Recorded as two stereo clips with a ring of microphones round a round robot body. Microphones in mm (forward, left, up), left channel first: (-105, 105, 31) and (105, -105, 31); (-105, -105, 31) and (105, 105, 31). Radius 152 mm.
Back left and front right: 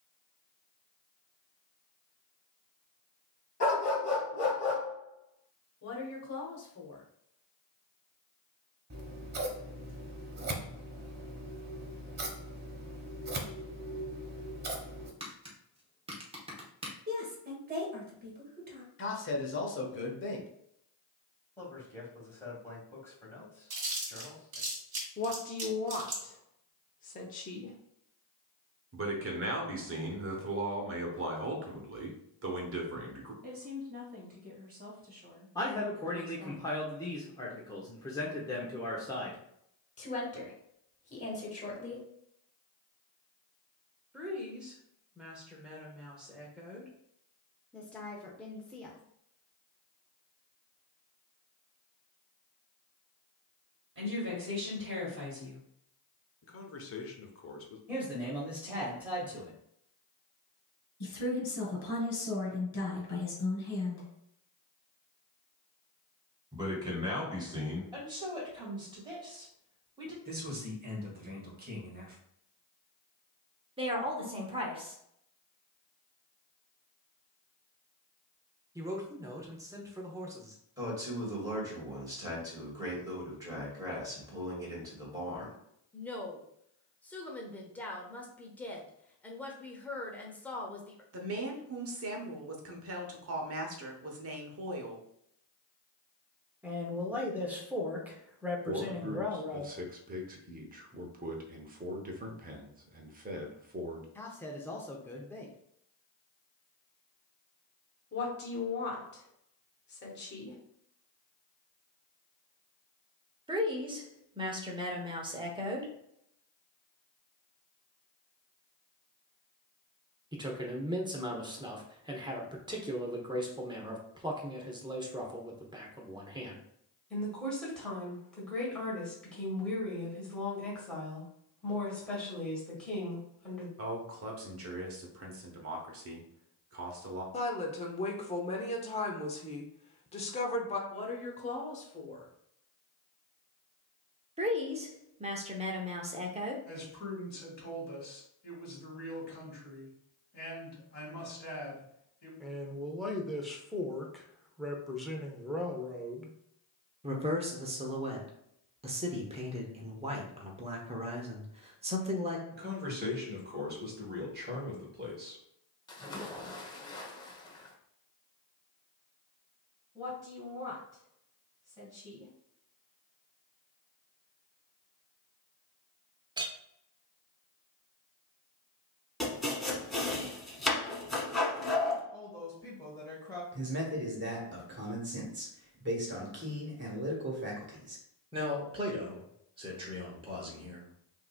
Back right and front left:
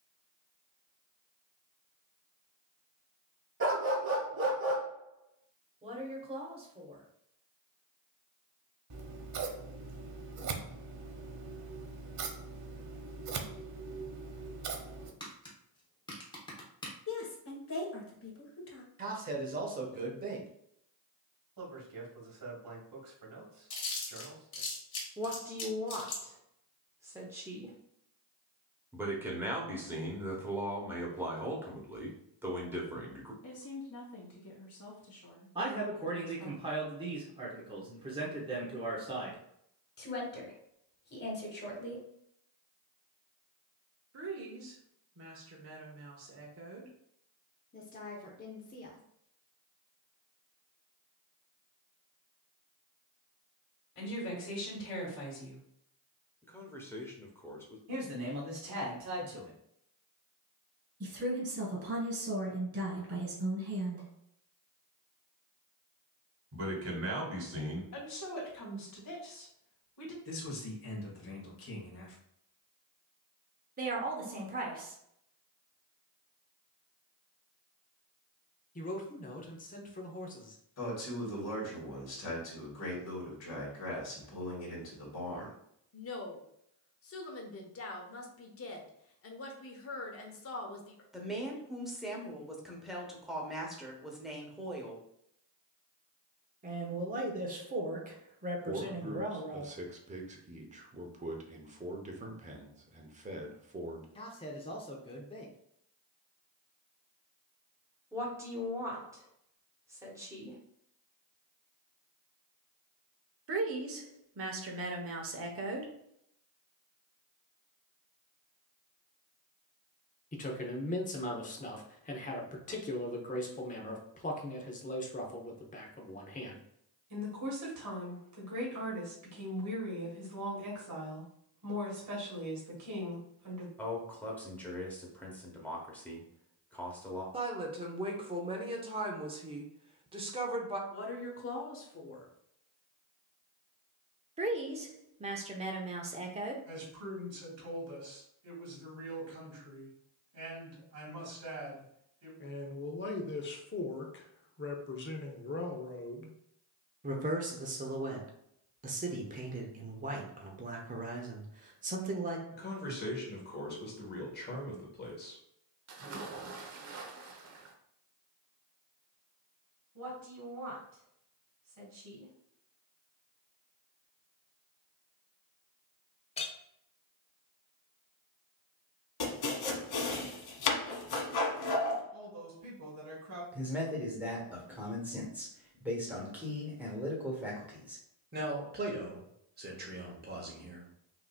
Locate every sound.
3.6 s a dog barking: 95° left, 2.5 m
5.8 s a woman speaking: 115° left, 1.5 m
8.9 s scissors: 15° left, 0.9 m
15.2 s tapping: 85° right, 1.2 m
17.1 s a woman speaking: 100° right, 1.7 m
19.0 s a man speaking: 100° left, 1.2 m
21.6 s a man speaking: 55° left, 1.9 m
23.7 s chewing: 90° right, 2.5 m
25.2 s a woman speaking: 115° left, 0.8 m
28.9 s a man speaking: 35° right, 1.2 m
33.4 s a woman speaking: 100° right, 1.9 m
35.5 s a man speaking: 80° left, 1.1 m
40.0 s a woman speaking: 170° right, 1.7 m
44.1 s a woman speaking: 40° left, 1.0 m
47.7 s a woman speaking: 145° right, 0.9 m
54.0 s a woman speaking: 90° right, 2.5 m
56.4 s a man speaking: 145° left, 1.0 m
57.9 s a man speaking: 40° left, 1.5 m
61.0 s a woman speaking: 100° left, 2.5 m
66.5 s a man speaking: 30° left, 2.0 m
67.9 s a woman speaking: 120° right, 2 m
70.2 s a man speaking: 100° right, 1.7 m
73.8 s a woman speaking: 15° left, 1.2 m
78.8 s a man speaking: 115° right, 0.9 m
80.8 s a man speaking: 120° right, 2 m
85.9 s a woman speaking: 145° right, 1.0 m
91.1 s a woman speaking: 45° right, 1.1 m
96.6 s a man speaking: 35° left, 1.1 m
98.7 s a man speaking: 5° right, 0.9 m
104.2 s a man speaking: 160° right, 0.7 m
108.1 s a woman speaking: 120° left, 1.5 m
113.5 s a woman speaking: 25° left, 1.0 m
120.3 s a man speaking: 105° right, 0.9 m
127.1 s a woman speaking: 50° left, 1.8 m
133.8 s a man speaking: 50° right, 1.2 m
137.3 s a woman speaking: 95° left, 0.9 m
140.9 s a woman speaking: 165° right, 1.1 m
144.4 s a woman speaking: straight ahead, 0.8 m
146.7 s a man speaking: 80° left, 2.5 m
152.4 s a man speaking: 135° right, 0.9 m
157.0 s a man speaking: 10° left, 1.0 m
162.5 s a man speaking: 90° right, 1.6 m
165.9 s a splash: 65° left, 0.9 m
169.9 s a woman speaking: 30° left, 2 m
176.4 s a clink: 100° right, 0.5 m
179.2 s chopping: 135° right, 1.4 m
182.1 s a woman speaking: 60° left, 1.4 m
183.5 s a man speaking: 35° right, 1.7 m
188.3 s a man speaking: 15° left, 1.2 m